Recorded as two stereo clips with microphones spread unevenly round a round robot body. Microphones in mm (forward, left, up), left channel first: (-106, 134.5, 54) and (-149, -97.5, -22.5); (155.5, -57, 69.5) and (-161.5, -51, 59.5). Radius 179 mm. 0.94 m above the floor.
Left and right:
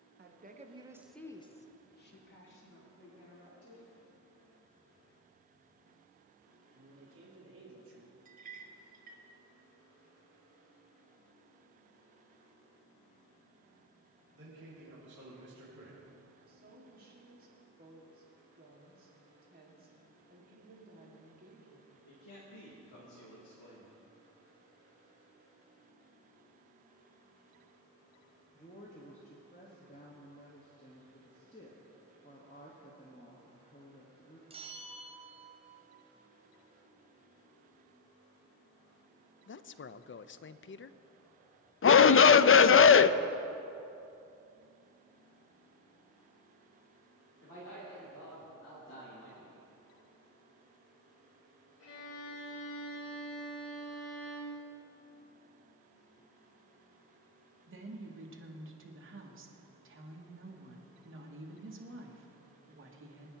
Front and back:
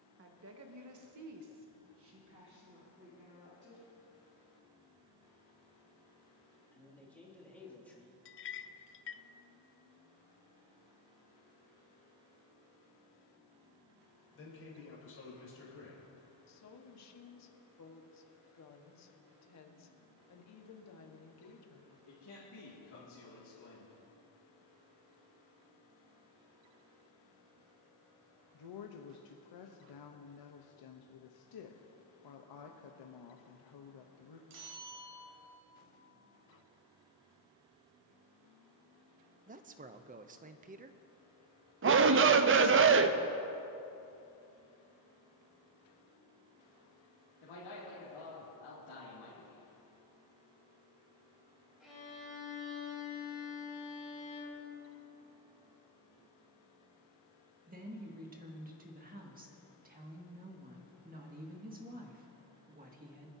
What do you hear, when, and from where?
0.2 s a woman speaking: 130° right, 1.6 m; by 3.8 s 110° left, 3.5 m
6.7 s a man speaking: 85° right, 2.5 m
8.2 s a clink: 55° right, 0.6 m
14.3 s a man speaking: 50° right, 5.5 m
16.5 s a woman speaking: 40° right, 1.4 m
22.1 s a man speaking: 40° left, 2 m
28.5 s a woman speaking: 5° left, 0.8 m
34.5 s a bell: 175° right, 1.4 m
39.5 s a man speaking: 125° left, 0.5 m
41.8 s a shout: 130° left, 0.6 m
47.4 s a man speaking: 15° left, 2.5 m
51.8 s a violin: 90° left, 4 m
57.7 s a woman speaking: 120° right, 2.0 m